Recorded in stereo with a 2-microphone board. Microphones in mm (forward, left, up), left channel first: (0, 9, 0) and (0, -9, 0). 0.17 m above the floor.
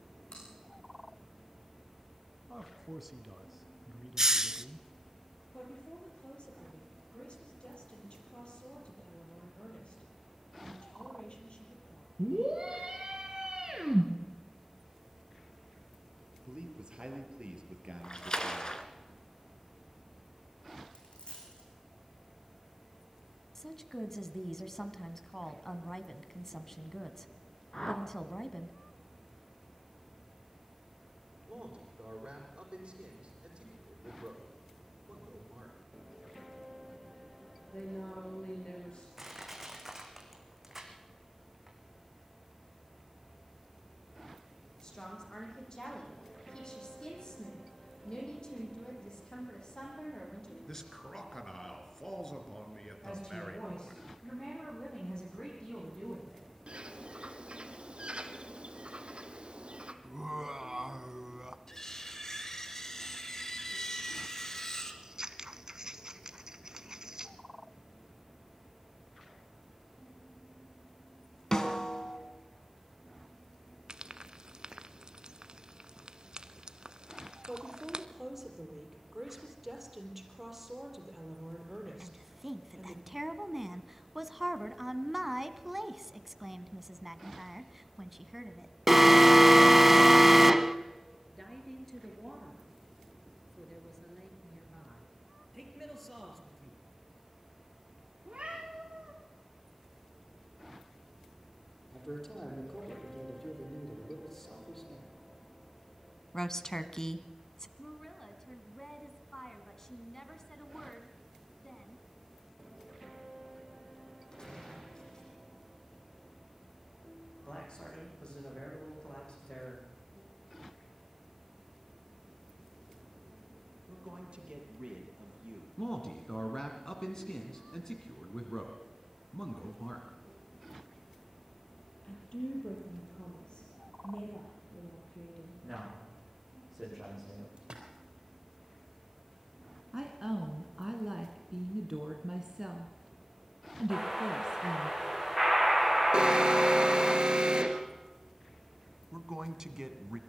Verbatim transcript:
Of course he does. Reading to the But before we close the reading, Grace was destined to cross swords with Eleanor and Ernest. And the toleration she had brought. Philippe was highly pleased with Guy's reply. Such goods as these are sometimes called unripened consumption goods. But until ripened, long teeth are wrapped up in skins and typically will grow. What will mark? They not only knows Strong's armpit jelly keeps your skin smooth. No need to endure the discomfort of sunburn or winter. This crocodile falls upon me at the As very your voice, moment. Your manner of living has a great deal to do with it. But before the close of the week, Grace was destined to cross swords with Eleanor and Ernest. And to think that and that terrible man was harbored on my place, exclaimed Missus McIntyre when she heard of it. Dive into the water, for there was a lake nearby. Take metal saws with you. After a time, the culprit began to feel the need of a little self-respect. Roast turkey. Marilla turned red as fire, but she never said a word. Then... Black Sergeant was in a veritable collapse of terror. We're going to get rid of you. Long teeth are wrapped up in skins and secured with rope. Mungo Park. I do break my promise. Never will I create. No, said John Snow. I own I like being adored myself. And of course I... We're going to get rid...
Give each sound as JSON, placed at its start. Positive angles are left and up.
{"t": 0.3, "sound": "chewing", "side_deg": 65, "distance_m": 9.5}
{"t": 2.5, "sound": "a man speaking", "side_deg": -5, "distance_m": 1.4}
{"t": 4.2, "sound": "a hiss", "side_deg": -30, "distance_m": 0.6}
{"t": 5.5, "sound": "a woman speaking", "side_deg": 75, "distance_m": 5.5}
{"t": 12.2, "sound": "a scream", "side_deg": -35, "distance_m": 2.0}
{"t": 16.5, "sound": "a man speaking", "side_deg": -60, "distance_m": 4.0}
{"t": 18.0, "sound": "a splash", "side_deg": 50, "distance_m": 1.9}
{"t": 20.9, "sound": "a dropped coin", "side_deg": 70, "distance_m": 5.0}
{"t": 23.6, "sound": "a woman speaking", "side_deg": 20, "distance_m": 1.3}
{"t": 27.7, "sound": "a whoosh", "side_deg": 30, "distance_m": 1.3}
{"t": 31.5, "sound": "a man speaking", "side_deg": -75, "distance_m": 6.5}
{"t": 37.7, "sound": "a woman speaking", "side_deg": 60, "distance_m": 3.5}
{"t": 39.2, "sound": "crushing", "side_deg": -15, "distance_m": 3.0}
{"t": 44.8, "sound": "a woman speaking", "side_deg": 50, "distance_m": 6.5}
{"t": 50.7, "sound": "a man speaking", "side_deg": 25, "distance_m": 3.0}
{"t": 53.0, "sound": "a woman speaking", "side_deg": 45, "distance_m": 6.5}
{"t": 56.7, "sound": "a bird", "side_deg": -80, "distance_m": 1.2}
{"t": 60.0, "sound": "laughter", "side_deg": -30, "distance_m": 1.1}
{"t": 61.7, "sound": "cutlery clinking", "side_deg": 25, "distance_m": 1.9}
{"t": 65.0, "sound": "scissors", "side_deg": -35, "distance_m": 0.9}
{"t": 71.5, "sound": "a snare drum", "side_deg": 35, "distance_m": 1.9}
{"t": 73.9, "sound": "frying", "side_deg": -50, "distance_m": 0.7}
{"t": 77.5, "sound": "a woman speaking", "side_deg": -10, "distance_m": 4.0}
{"t": 82.0, "sound": "a woman speaking", "side_deg": -10, "distance_m": 1.1}
{"t": 88.9, "sound": "an alarm", "side_deg": -15, "distance_m": 0.7}
{"t": 91.3, "sound": "a woman speaking", "side_deg": 15, "distance_m": 3.5}
{"t": 95.5, "sound": "a man speaking", "side_deg": 10, "distance_m": 3.0}
{"t": 98.2, "sound": "a cat meowing", "side_deg": -85, "distance_m": 5.0}
{"t": 101.9, "sound": "a man speaking", "side_deg": 25, "distance_m": 6.5}
{"t": 106.3, "sound": "a woman speaking", "side_deg": 30, "distance_m": 1.1}
{"t": 107.8, "sound": "a woman speaking", "side_deg": 25, "distance_m": 1.8}
{"t": 114.3, "sound": "a gunshot", "side_deg": 40, "distance_m": 7.5}
{"t": 117.4, "sound": "a man speaking", "side_deg": 65, "distance_m": 8.5}
{"t": 123.9, "sound": "a man speaking", "side_deg": -75, "distance_m": 5.0}
{"t": 125.8, "sound": "a man speaking", "side_deg": 35, "distance_m": 1.7}
{"t": 132.0, "sound": "a woman speaking", "side_deg": 60, "distance_m": 3.5}
{"t": 135.6, "sound": "a man speaking", "side_deg": 0, "distance_m": 6.5}
{"t": 137.6, "sound": "a splash", "side_deg": -55, "distance_m": 3.5}
{"t": 139.9, "sound": "a woman speaking", "side_deg": -30, "distance_m": 1.5}
{"t": 143.9, "sound": "an explosion", "side_deg": 0, "distance_m": 6.0}
{"t": 146.1, "sound": "an alarm", "side_deg": -55, "distance_m": 1.9}
{"t": 149.1, "sound": "a man speaking", "side_deg": -30, "distance_m": 1.5}